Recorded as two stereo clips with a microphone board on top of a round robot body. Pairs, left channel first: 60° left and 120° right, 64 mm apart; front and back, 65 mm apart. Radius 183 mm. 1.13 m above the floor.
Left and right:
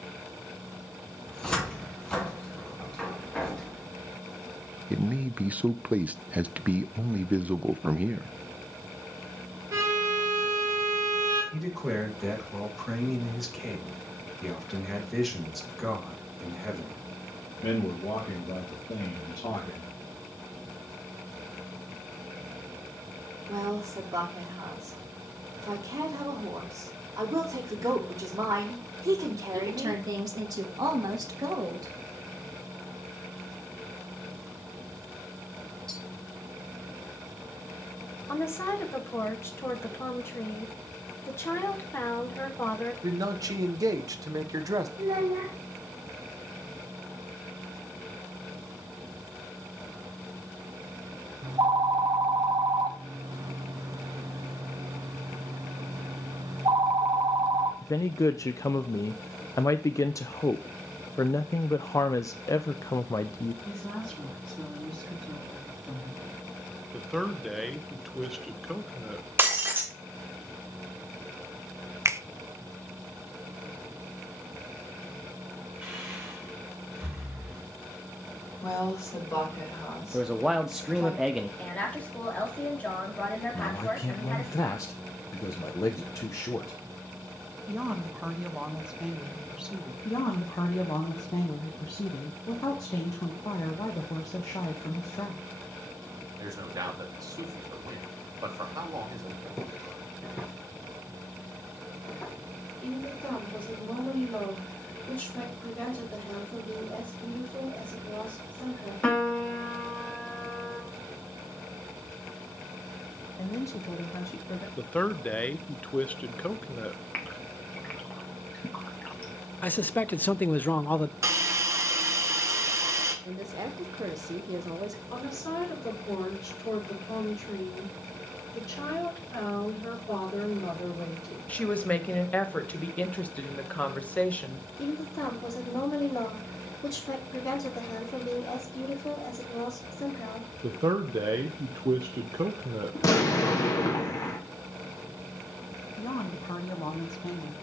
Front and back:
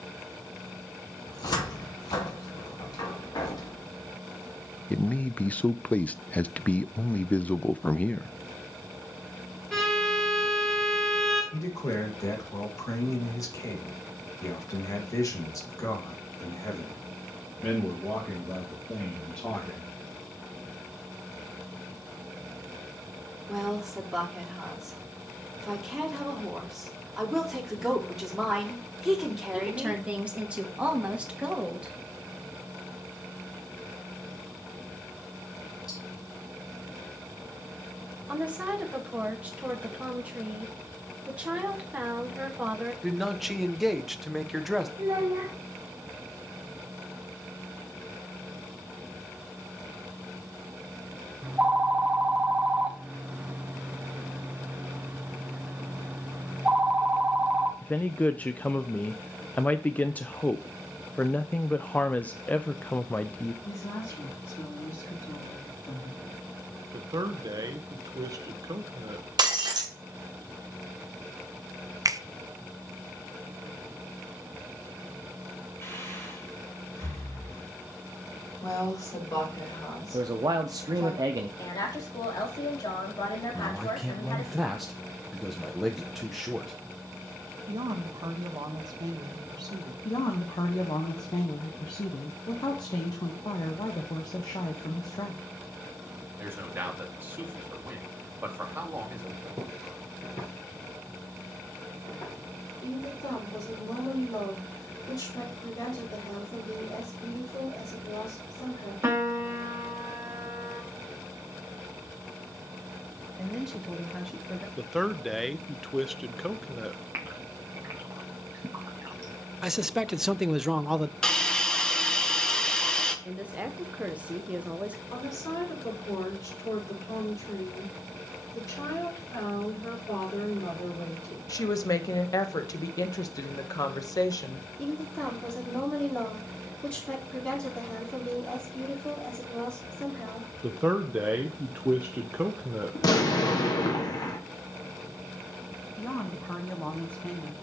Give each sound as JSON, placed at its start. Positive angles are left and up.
{"t": 1.3, "sound": "a cupboard door", "azimuth_deg": -20, "distance_m": 1.4}
{"t": 4.9, "sound": "a man speaking", "azimuth_deg": -60, "distance_m": 0.6}
{"t": 9.7, "sound": "a violin", "azimuth_deg": -85, "distance_m": 2.5}
{"t": 11.5, "sound": "a man speaking", "azimuth_deg": -30, "distance_m": 1.8}
{"t": 17.6, "sound": "a man speaking", "azimuth_deg": 70, "distance_m": 2.0}
{"t": 23.5, "sound": "a woman speaking", "azimuth_deg": -95, "distance_m": 3.0}
{"t": 29.5, "sound": "a woman speaking", "azimuth_deg": -110, "distance_m": 2.0}
{"t": 35.9, "sound": "tapping", "azimuth_deg": -20, "distance_m": 1.7}
{"t": 38.3, "sound": "a woman speaking", "azimuth_deg": 110, "distance_m": 1.4}
{"t": 43.0, "sound": "a man speaking", "azimuth_deg": -95, "distance_m": 0.9}
{"t": 45.0, "sound": "a child speaking", "azimuth_deg": -135, "distance_m": 2.0}
{"t": 51.4, "sound": "a phone ringing", "azimuth_deg": -110, "distance_m": 0.9}
{"t": 57.8, "sound": "a man speaking", "azimuth_deg": 60, "distance_m": 0.6}
{"t": 63.6, "sound": "a woman speaking", "azimuth_deg": -40, "distance_m": 3.0}
{"t": 66.9, "sound": "a man speaking", "azimuth_deg": 155, "distance_m": 0.9}
{"t": 69.4, "sound": "breaking glass", "azimuth_deg": -175, "distance_m": 0.8}
{"t": 72.0, "sound": "a finger snap", "azimuth_deg": -160, "distance_m": 0.6}
{"t": 75.8, "sound": "breathing", "azimuth_deg": -50, "distance_m": 4.0}
{"t": 78.6, "sound": "a woman speaking", "azimuth_deg": 20, "distance_m": 4.5}
{"t": 80.1, "sound": "a man speaking", "azimuth_deg": 155, "distance_m": 0.5}
{"t": 81.6, "sound": "a woman speaking", "azimuth_deg": -5, "distance_m": 3.0}
{"t": 83.5, "sound": "a man speaking", "azimuth_deg": 95, "distance_m": 0.9}
{"t": 87.7, "sound": "a woman speaking", "azimuth_deg": 160, "distance_m": 1.1}
{"t": 90.0, "sound": "a woman speaking", "azimuth_deg": 25, "distance_m": 1.1}
{"t": 96.4, "sound": "a man speaking", "azimuth_deg": -125, "distance_m": 2.0}
{"t": 99.4, "sound": "footsteps", "azimuth_deg": -175, "distance_m": 1.1}
{"t": 102.8, "sound": "a woman speaking", "azimuth_deg": -10, "distance_m": 4.5}
{"t": 109.0, "sound": "a piano", "azimuth_deg": 130, "distance_m": 2.0}
{"t": 113.4, "sound": "a woman speaking", "azimuth_deg": 100, "distance_m": 0.8}
{"t": 114.8, "sound": "a man speaking", "azimuth_deg": 100, "distance_m": 0.7}
{"t": 117.1, "sound": "a gasp", "azimuth_deg": 130, "distance_m": 1.0}
{"t": 119.6, "sound": "a man speaking", "azimuth_deg": 100, "distance_m": 0.6}
{"t": 121.2, "sound": "a hiss", "azimuth_deg": -80, "distance_m": 0.9}
{"t": 123.2, "sound": "a woman speaking", "azimuth_deg": -110, "distance_m": 0.8}
{"t": 125.1, "sound": "a woman speaking", "azimuth_deg": 30, "distance_m": 5.0}
{"t": 131.5, "sound": "a woman speaking", "azimuth_deg": -5, "distance_m": 1.1}
{"t": 134.8, "sound": "a woman speaking", "azimuth_deg": 75, "distance_m": 3.0}
{"t": 140.6, "sound": "a man speaking", "azimuth_deg": -115, "distance_m": 0.6}
{"t": 142.9, "sound": "an explosion", "azimuth_deg": 25, "distance_m": 1.2}
{"t": 146.0, "sound": "a woman speaking", "azimuth_deg": 70, "distance_m": 1.1}